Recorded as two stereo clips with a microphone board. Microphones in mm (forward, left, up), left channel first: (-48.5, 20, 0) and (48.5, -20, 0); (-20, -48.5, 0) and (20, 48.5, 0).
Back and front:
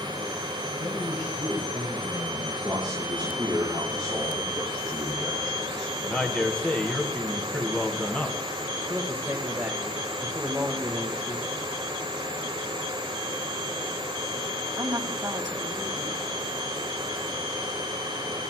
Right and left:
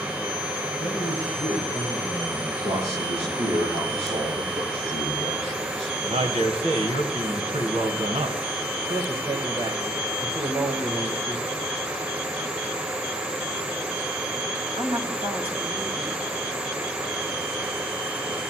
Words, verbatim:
Plus, it was clear how to solve the first two questions. And I dare say you're feeling pretty well done up. Chris is taking back. For the moment, I'm not the fellow to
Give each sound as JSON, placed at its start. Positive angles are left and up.
{"t": 0.8, "sound": "a man speaking", "azimuth_deg": 125, "distance_m": 3.5}
{"t": 2.6, "sound": "a man speaking", "azimuth_deg": 60, "distance_m": 7.5}
{"t": 6.0, "sound": "a man speaking", "azimuth_deg": 75, "distance_m": 3.0}
{"t": 8.9, "sound": "a man speaking", "azimuth_deg": 50, "distance_m": 2.5}
{"t": 14.8, "sound": "a woman speaking", "azimuth_deg": 35, "distance_m": 3.5}